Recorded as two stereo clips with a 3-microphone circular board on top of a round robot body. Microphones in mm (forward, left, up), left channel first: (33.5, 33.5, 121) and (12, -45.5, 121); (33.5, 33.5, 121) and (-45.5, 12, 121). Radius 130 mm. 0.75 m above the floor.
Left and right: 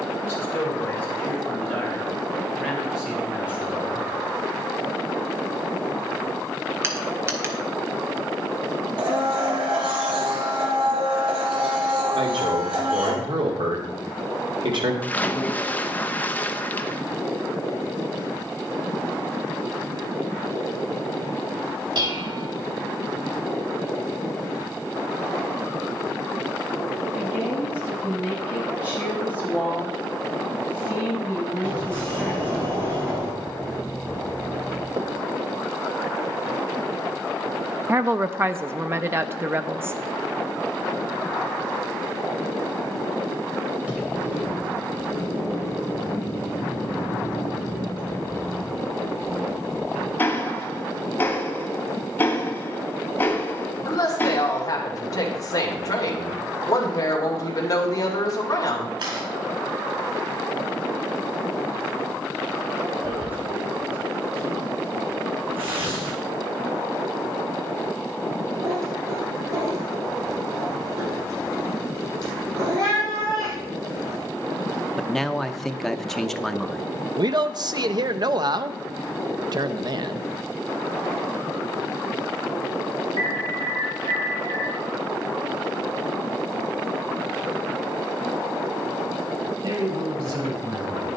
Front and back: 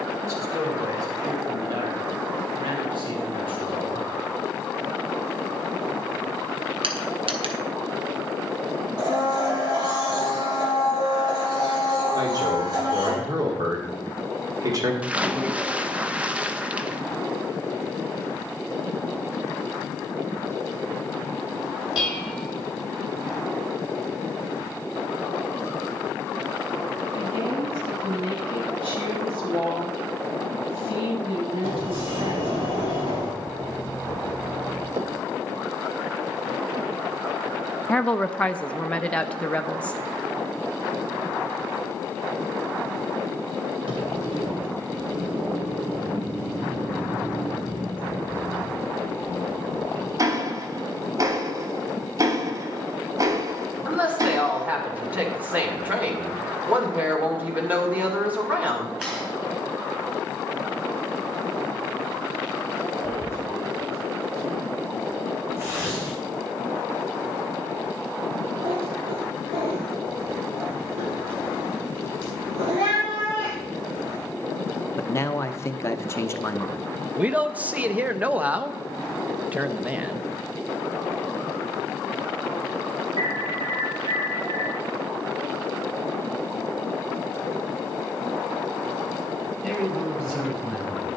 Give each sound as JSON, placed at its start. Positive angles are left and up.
{"t": 0.2, "sound": "a man speaking", "azimuth_deg": 140, "distance_m": 3.5}
{"t": 6.8, "sound": "crushing", "azimuth_deg": -165, "distance_m": 1.1}
{"t": 9.0, "sound": "a blender", "azimuth_deg": -125, "distance_m": 3.5}
{"t": 12.2, "sound": "a man speaking", "azimuth_deg": -120, "distance_m": 2.5}
{"t": 15.0, "sound": "a splash", "azimuth_deg": 130, "distance_m": 0.9}
{"t": 21.9, "sound": "dishes clattering", "azimuth_deg": -80, "distance_m": 3.0}
{"t": 27.1, "sound": "a woman speaking", "azimuth_deg": 180, "distance_m": 5.5}
{"t": 31.6, "sound": "a sliding door", "azimuth_deg": -170, "distance_m": 5.5}
{"t": 33.4, "sound": "footsteps", "azimuth_deg": 140, "distance_m": 4.0}
{"t": 35.0, "sound": "knocking", "azimuth_deg": -145, "distance_m": 0.8}
{"t": 37.9, "sound": "a woman speaking", "azimuth_deg": -55, "distance_m": 0.6}
{"t": 43.9, "sound": "a sliding door", "azimuth_deg": 180, "distance_m": 3.0}
{"t": 50.2, "sound": "ticking", "azimuth_deg": 145, "distance_m": 0.9}
{"t": 53.9, "sound": "a woman speaking", "azimuth_deg": 125, "distance_m": 2.5}
{"t": 59.0, "sound": "a camera shutter", "azimuth_deg": -85, "distance_m": 4.5}
{"t": 63.0, "sound": "tearing paper", "azimuth_deg": -105, "distance_m": 3.5}
{"t": 68.6, "sound": "a cat meowing", "azimuth_deg": -155, "distance_m": 6.0}
{"t": 75.0, "sound": "a man speaking", "azimuth_deg": -10, "distance_m": 0.8}
{"t": 77.2, "sound": "a man speaking", "azimuth_deg": -100, "distance_m": 0.7}
{"t": 83.2, "sound": "an alarm", "azimuth_deg": -130, "distance_m": 4.5}
{"t": 89.6, "sound": "a man speaking", "azimuth_deg": -85, "distance_m": 3.5}